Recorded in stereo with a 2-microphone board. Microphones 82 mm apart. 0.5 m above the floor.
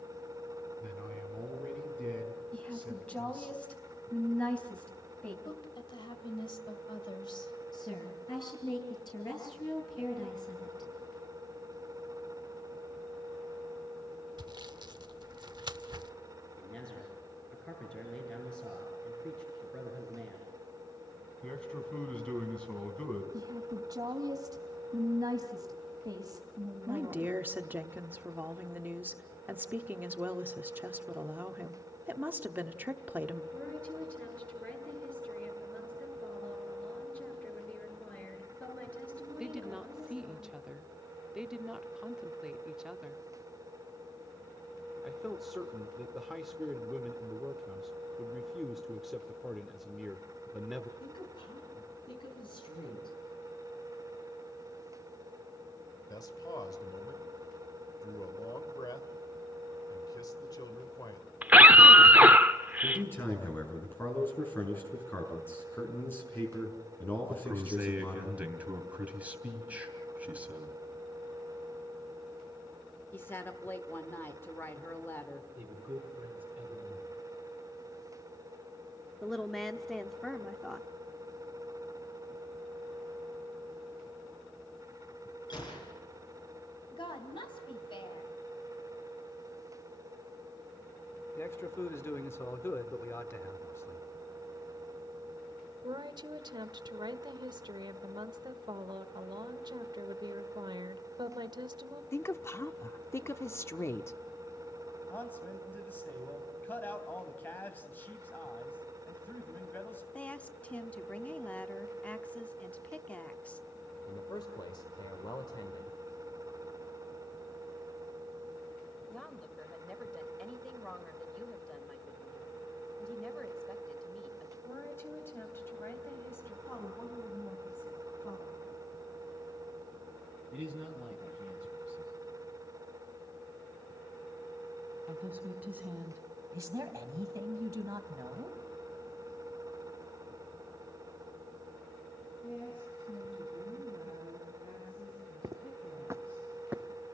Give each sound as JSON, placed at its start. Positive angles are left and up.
{"t": 0.8, "sound": "a man speaking", "side_deg": 15, "distance_m": 5.5}
{"t": 2.5, "sound": "a woman speaking", "side_deg": 15, "distance_m": 4.0}
{"t": 5.5, "sound": "a woman speaking", "side_deg": 65, "distance_m": 2.5}
{"t": 7.7, "sound": "a woman speaking", "side_deg": 55, "distance_m": 9.5}
{"t": 14.4, "sound": "sawing", "side_deg": -60, "distance_m": 0.8}
{"t": 16.6, "sound": "a man speaking", "side_deg": 10, "distance_m": 6.5}
{"t": 21.4, "sound": "a man speaking", "side_deg": 10, "distance_m": 4.5}
{"t": 23.3, "sound": "a woman speaking", "side_deg": -45, "distance_m": 2.5}
{"t": 26.9, "sound": "a woman speaking", "side_deg": -20, "distance_m": 1.1}
{"t": 33.5, "sound": "a woman speaking", "side_deg": 15, "distance_m": 9.0}
{"t": 39.4, "sound": "a woman speaking", "side_deg": -10, "distance_m": 0.7}
{"t": 45.0, "sound": "a man speaking", "side_deg": 0, "distance_m": 1.0}
{"t": 51.0, "sound": "a woman speaking", "side_deg": 65, "distance_m": 6.5}
{"t": 56.1, "sound": "a man speaking", "side_deg": 50, "distance_m": 2.0}
{"t": 61.4, "sound": "a scream", "side_deg": -20, "distance_m": 1.0}
{"t": 62.8, "sound": "a man speaking", "side_deg": 25, "distance_m": 6.0}
{"t": 67.3, "sound": "a man speaking", "side_deg": -15, "distance_m": 3.0}
{"t": 73.1, "sound": "a woman speaking", "side_deg": 25, "distance_m": 1.7}
{"t": 75.6, "sound": "a man speaking", "side_deg": -20, "distance_m": 5.5}
{"t": 79.2, "sound": "a woman speaking", "side_deg": 5, "distance_m": 0.7}
{"t": 85.5, "sound": "a gunshot", "side_deg": 60, "distance_m": 4.0}
{"t": 86.9, "sound": "a woman speaking", "side_deg": 75, "distance_m": 3.5}
{"t": 91.4, "sound": "a man speaking", "side_deg": 30, "distance_m": 1.0}
{"t": 95.8, "sound": "a woman speaking", "side_deg": -60, "distance_m": 1.4}
{"t": 102.1, "sound": "a woman speaking", "side_deg": 30, "distance_m": 0.8}
{"t": 105.1, "sound": "a man speaking", "side_deg": 25, "distance_m": 3.0}
{"t": 110.1, "sound": "a woman speaking", "side_deg": 15, "distance_m": 0.8}
{"t": 114.1, "sound": "a man speaking", "side_deg": 55, "distance_m": 1.8}
{"t": 119.1, "sound": "a woman speaking", "side_deg": 10, "distance_m": 1.9}
{"t": 124.7, "sound": "a woman speaking", "side_deg": 30, "distance_m": 3.5}
{"t": 126.7, "sound": "a woman speaking", "side_deg": 25, "distance_m": 3.5}
{"t": 130.5, "sound": "a man speaking", "side_deg": -15, "distance_m": 4.0}
{"t": 135.1, "sound": "a woman speaking", "side_deg": -20, "distance_m": 4.5}
{"t": 136.5, "sound": "a man speaking", "side_deg": -35, "distance_m": 3.0}
{"t": 142.4, "sound": "a woman speaking", "side_deg": 80, "distance_m": 6.5}
{"t": 145.4, "sound": "footsteps", "side_deg": -40, "distance_m": 1.4}